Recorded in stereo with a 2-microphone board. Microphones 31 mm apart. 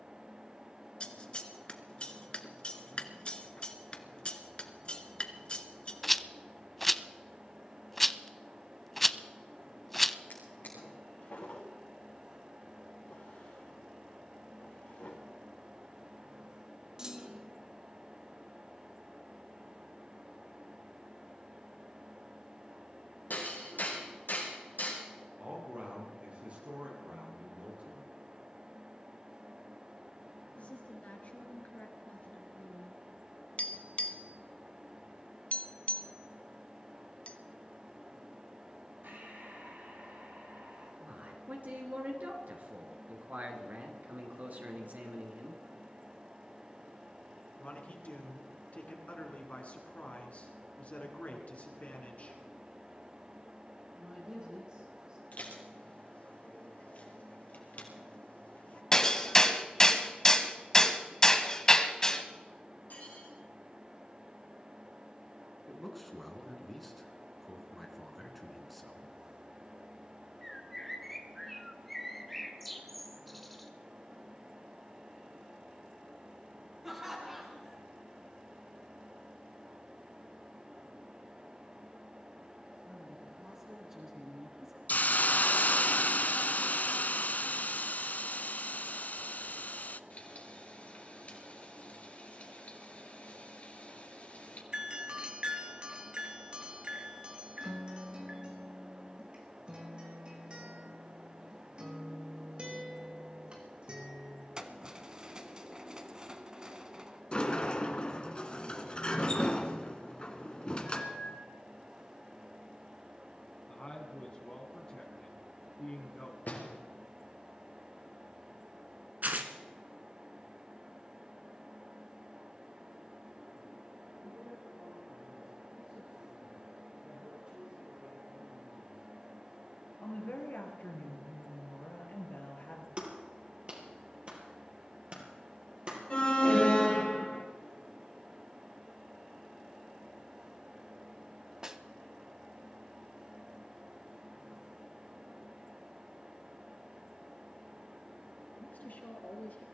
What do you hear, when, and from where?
1.0 s scissors: 35° left (ahead or behind), 1.2 m
6.0 s a rattle: 5° left (ahead or behind), 0.5 m
10.3 s a drawer: 75° left (ahead or behind), 5.5 m
17.0 s a clunk: 20° right (ahead or behind), 1.2 m
23.3 s hammering: 85° left, 4.5 m
25.4 s a man speaking: 50° right (ahead or behind), 6 m
30.6 s a woman speaking: 50° left (ahead or behind), 3 m
33.6 s tapping: 50° left (ahead or behind), 1.0 m
39.0 s breathing: 80° right, 3 m
41.0 s a man speaking: 55° right (ahead or behind), 3.5 m
47.6 s a man speaking: 50° left (ahead or behind), 3 m
54.0 s a woman speaking: 30° right (ahead or behind), 10 m
55.3 s dishes clattering: 60° left (ahead or behind), 3 m
58.9 s hammering: 25° left (ahead or behind), 1.3 m
62.9 s dishes clattering: 55° left (ahead or behind), 6.5 m
65.7 s a man speaking: centre (ahead or behind), 2.5 m
70.4 s a bird: centre (ahead or behind), 1.4 m
76.8 s laughter: 10° right (ahead or behind), 1.8 m
82.8 s a woman speaking: 15° right (ahead or behind), 3 m
84.9 s a hiss: 65° left (ahead or behind), 0.5 m
90.1 s frying: 50° left (ahead or behind), 2.5 m
94.7 s a doorbell: 30° right (ahead or behind), 1.7 m
97.6 s a guitar: 35° right (ahead or behind), 2 m
104.6 s keys jangling: 25° right (ahead or behind), 1.2 m
107.3 s a sliding door: 35° left (ahead or behind), 1.9 m
113.7 s a man speaking: 35° left (ahead or behind), 1.6 m
116.5 s a door slam: 65° left (ahead or behind), 3 m
119.2 s tearing paper: 60° right (ahead or behind), 1.4 m
124.2 s a man speaking: 35° right (ahead or behind), 4.5 m
130.0 s a woman speaking: 55° left (ahead or behind), 3.5 m
133.0 s a clap: 35° right (ahead or behind), 3.5 m
136.1 s an alarm: 40° left (ahead or behind), 4.5 m
141.6 s a snare drum: 20° right (ahead or behind), 0.8 m
148.5 s a man speaking: 75° left (ahead or behind), 5 m